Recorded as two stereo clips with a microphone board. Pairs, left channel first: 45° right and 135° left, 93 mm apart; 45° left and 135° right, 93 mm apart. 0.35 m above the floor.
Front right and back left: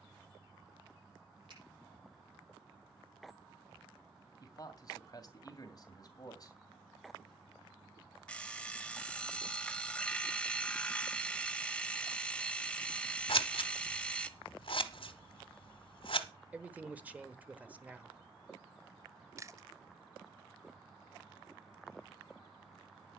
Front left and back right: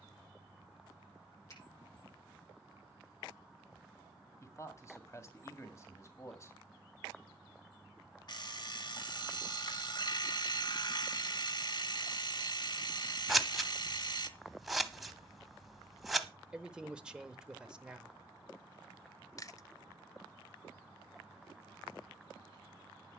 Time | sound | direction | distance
1.5 | a finger snap | 100° left | 9 m
4.4 | a man speaking | 5° right | 1.9 m
8.3 | an alarm clock | 30° left | 1.1 m
13.3 | scissors | 45° right | 1.0 m
16.5 | a man speaking | 165° left | 0.9 m
19.4 | chewing | 90° left | 0.5 m